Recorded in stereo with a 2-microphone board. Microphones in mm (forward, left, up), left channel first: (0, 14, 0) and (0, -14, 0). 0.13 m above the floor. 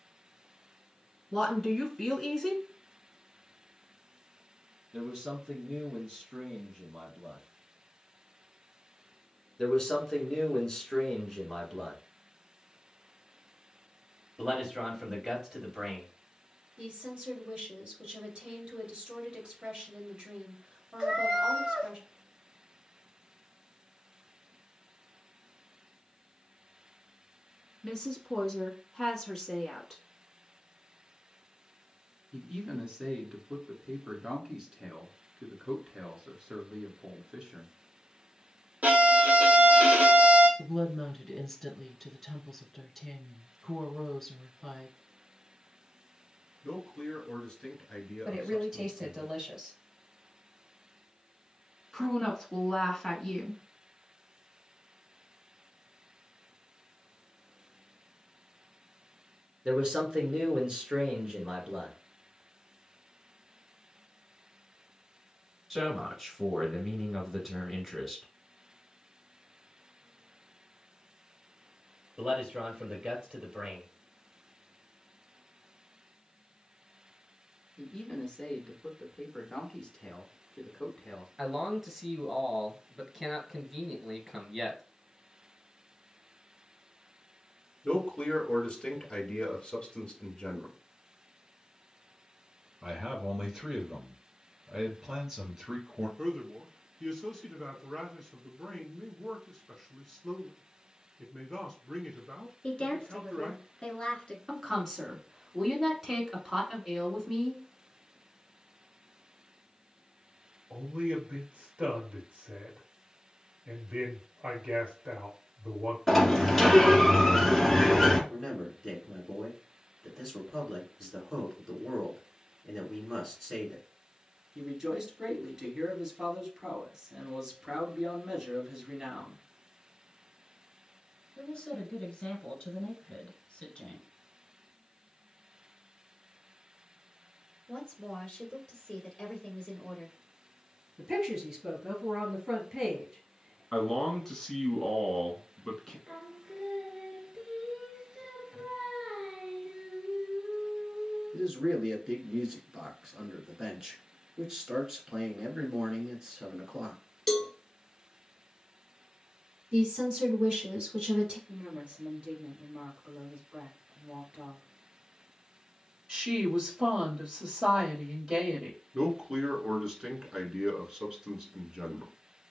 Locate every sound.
1.3 s a woman speaking: 5° left (ahead or behind), 1.3 m
4.9 s a man speaking: 35° right (ahead or behind), 1.9 m
9.6 s a man speaking: 20° left (ahead or behind), 1.3 m
14.4 s a man speaking: 10° right (ahead or behind), 1.6 m
16.8 s a woman speaking: 45° right (ahead or behind), 2 m
21.0 s a cat meowing: 25° right (ahead or behind), 1.8 m
27.8 s a woman speaking: centre (ahead or behind), 1.2 m
32.3 s a man speaking: 30° right (ahead or behind), 1.3 m
38.8 s a violin: 80° right, 1.0 m
40.6 s a woman speaking: 5° left (ahead or behind), 1.2 m
46.6 s a man speaking: 25° left (ahead or behind), 1.8 m
48.2 s a woman speaking: 35° right (ahead or behind), 2.5 m
51.9 s a woman speaking: 10° left (ahead or behind), 1.1 m
59.6 s a man speaking: 35° right (ahead or behind), 1.2 m
65.7 s a man speaking: 5° right (ahead or behind), 2.0 m
72.2 s a man speaking: 45° right (ahead or behind), 2 m
77.8 s a man speaking: 20° left (ahead or behind), 1.3 m
81.4 s a man speaking: 15° right (ahead or behind), 1.6 m
87.8 s a man speaking: 25° left (ahead or behind), 1.3 m
92.8 s a man speaking: 25° right (ahead or behind), 2.5 m
96.2 s a man speaking: 5° right (ahead or behind), 1.1 m
102.6 s a woman speaking: 35° left (ahead or behind), 1.3 m
104.5 s a woman speaking: 10° right (ahead or behind), 1.6 m
110.7 s a man speaking: 45° right (ahead or behind), 2.5 m
116.1 s a sliding door: centre (ahead or behind), 1.3 m
118.3 s a man speaking: 15° right (ahead or behind), 1.7 m
124.5 s a man speaking: 25° right (ahead or behind), 2 m
131.4 s a woman speaking: 40° left (ahead or behind), 1.7 m
137.7 s a woman speaking: 25° left (ahead or behind), 1.4 m
141.0 s a woman speaking: 25° right (ahead or behind), 2.5 m
143.7 s a man speaking: 10° left (ahead or behind), 1.5 m
146.1 s singing: 20° right (ahead or behind), 0.7 m
151.3 s a man speaking: 25° right (ahead or behind), 1.5 m
157.3 s a cowbell: 5° left (ahead or behind), 0.6 m
159.7 s a woman speaking: 50° right (ahead or behind), 2.5 m
161.5 s a woman speaking: 50° right (ahead or behind), 2.5 m
166.1 s a woman speaking: 35° right (ahead or behind), 1.8 m
168.9 s a man speaking: 25° right (ahead or behind), 1.2 m